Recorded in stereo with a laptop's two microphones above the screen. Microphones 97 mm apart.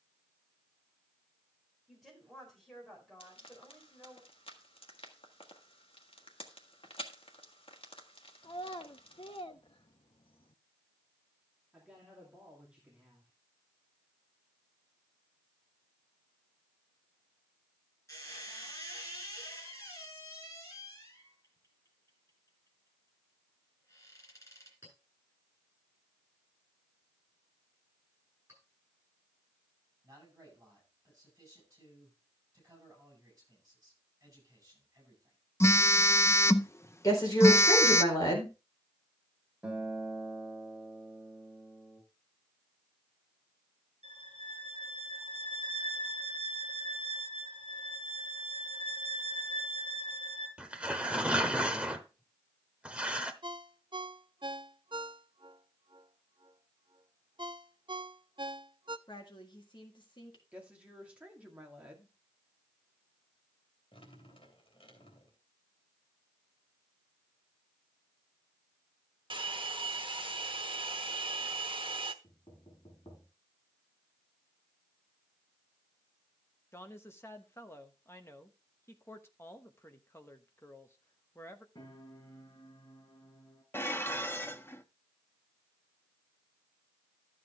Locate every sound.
1.9 s a woman speaking: centre (ahead or behind), 4.5 m
3.2 s frying: 75° left (ahead or behind), 1.5 m
8.4 s a child speaking: 70° left (ahead or behind), 0.7 m
11.7 s a man speaking: 10° right (ahead or behind), 2.5 m
18.1 s a squeak: 35° left (ahead or behind), 3 m
24.8 s a clink: 25° right (ahead or behind), 9 m
30.0 s a man speaking: 30° right (ahead or behind), 9.5 m
35.6 s a phone buzzing: 30° left (ahead or behind), 0.6 m
37.0 s a woman speaking: 35° left (ahead or behind), 4 m
39.6 s a guitar: 15° right (ahead or behind), 3 m
44.0 s a violin: 65° left (ahead or behind), 5 m
50.6 s tearing paper: 10° right (ahead or behind), 0.9 m
53.4 s a ringtone: 55° right (ahead or behind), 0.5 m
59.1 s a woman speaking: 55° left (ahead or behind), 1.8 m
60.5 s a woman speaking: 15° right (ahead or behind), 2 m
63.9 s dripping: 65° left (ahead or behind), 3 m
69.3 s a hair dryer: 60° right (ahead or behind), 0.9 m
72.2 s knocking: 55° left (ahead or behind), 5 m
76.7 s a woman speaking: 25° left (ahead or behind), 1.0 m
81.8 s a piano: 45° left (ahead or behind), 4 m
83.7 s dishes clattering: 25° left (ahead or behind), 0.9 m